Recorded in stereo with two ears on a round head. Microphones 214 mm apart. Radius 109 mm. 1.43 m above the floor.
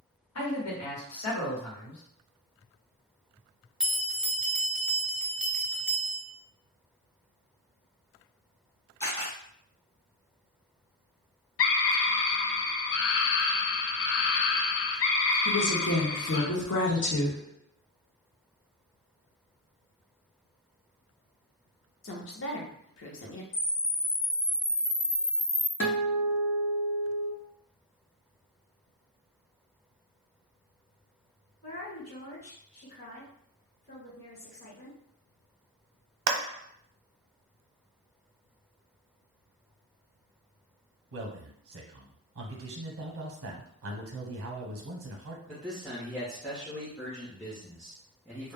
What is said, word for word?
I have been asked several times. He was again filled with gratitude. So much better, proves that yes. Where are you, George? She cried, filled with nervous excitement. Well then, said Tom, on condition that thou dost that, I will tell thee how I was once in a heart. But this time he had specially urgent business, and he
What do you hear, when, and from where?
0.3 s a man speaking: 80° left, 1.1 m
3.8 s a bell: centre (ahead or behind), 1.0 m
9.0 s a camera shutter: 15° left (ahead or behind), 1.2 m
11.6 s a scream: 55° left (ahead or behind), 0.5 m
15.4 s a woman speaking: 50° left (ahead or behind), 0.9 m
22.0 s a woman speaking: 60° left (ahead or behind), 0.7 m
23.5 s a camera shutter: 65° left (ahead or behind), 1.2 m
25.8 s a guitar: 50° left (ahead or behind), 0.7 m
31.6 s a woman speaking: 40° left (ahead or behind), 1.3 m
36.3 s a clap: 75° right (ahead or behind), 0.6 m
41.1 s a man speaking: 60° right (ahead or behind), 0.7 m
45.5 s a man speaking: 5° left (ahead or behind), 0.6 m